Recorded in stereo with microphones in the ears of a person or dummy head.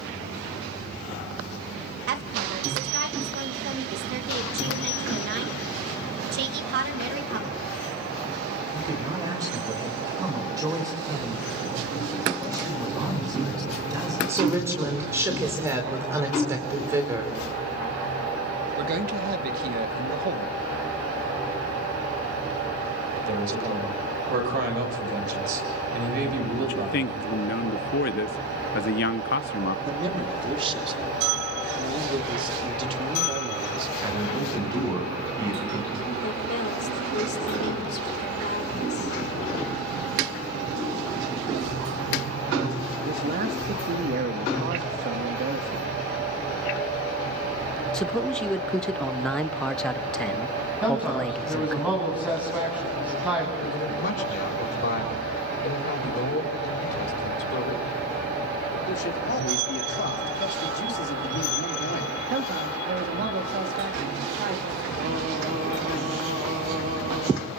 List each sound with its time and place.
2.1 s a woman speaking: 55° right (ahead or behind), 1.9 m
8.7 s a man speaking: 15° right (ahead or behind), 5.5 m
14.3 s a woman speaking: 10° right (ahead or behind), 5 m
18.8 s a man speaking: 60° right (ahead or behind), 1.3 m
23.1 s a man speaking: 60° right (ahead or behind), 7.5 m
26.6 s a man speaking: 60° left (ahead or behind), 0.9 m
29.9 s a man speaking: 35° right (ahead or behind), 2.5 m
34.0 s a man speaking: 15° right (ahead or behind), 9 m
36.2 s a woman speaking: 55° left (ahead or behind), 4.5 m
43.0 s a man speaking: 50° right (ahead or behind), 1.6 m
47.9 s a man speaking: 10° left (ahead or behind), 0.5 m
50.8 s a man speaking: 5° right (ahead or behind), 9.5 m
53.6 s a man speaking: 60° left (ahead or behind), 5.5 m
58.9 s a man speaking: 65° left (ahead or behind), 3 m
62.3 s a man speaking: 60° right (ahead or behind), 2.5 m
65.0 s singing: 55° right (ahead or behind), 3.5 m